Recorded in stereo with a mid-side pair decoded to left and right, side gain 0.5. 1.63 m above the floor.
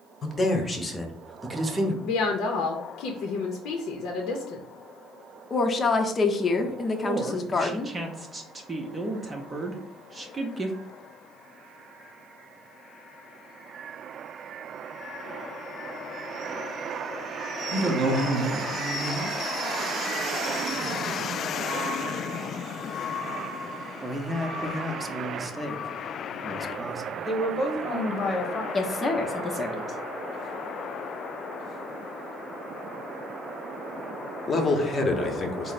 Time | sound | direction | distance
0.2 | a man speaking | 35° left | 1.1 m
2.0 | a woman speaking | 65° left | 0.6 m
5.5 | a woman speaking | 30° left | 0.7 m
7.0 | a woman speaking | 30° right | 0.6 m
17.7 | a man speaking | 55° right | 0.9 m
24.0 | a man speaking | 20° right | 0.7 m
27.2 | a woman speaking | 35° left | 1.2 m
28.7 | a woman speaking | 30° left | 0.7 m
34.5 | a man speaking | 35° left | 0.8 m